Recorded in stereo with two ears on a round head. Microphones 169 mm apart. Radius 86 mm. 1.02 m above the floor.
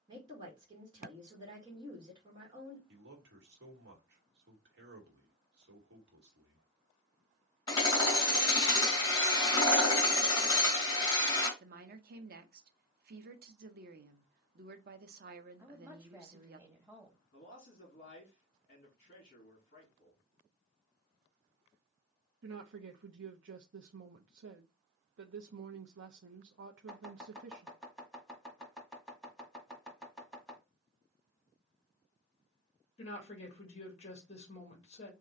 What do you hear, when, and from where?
0.1 s a woman speaking: 25° right (ahead or behind), 1.5 m
2.9 s a man speaking: 60° right (ahead or behind), 1.5 m
7.7 s hammering: 20° left (ahead or behind), 1.8 m
11.6 s a woman speaking: 55° right (ahead or behind), 0.7 m
15.6 s a woman speaking: 10° right (ahead or behind), 0.9 m
17.3 s a man speaking: 40° left (ahead or behind), 1.9 m
22.4 s a woman speaking: 75° right (ahead or behind), 0.5 m
26.9 s chopping: centre (ahead or behind), 1.4 m
33.0 s a woman speaking: 35° left (ahead or behind), 1.4 m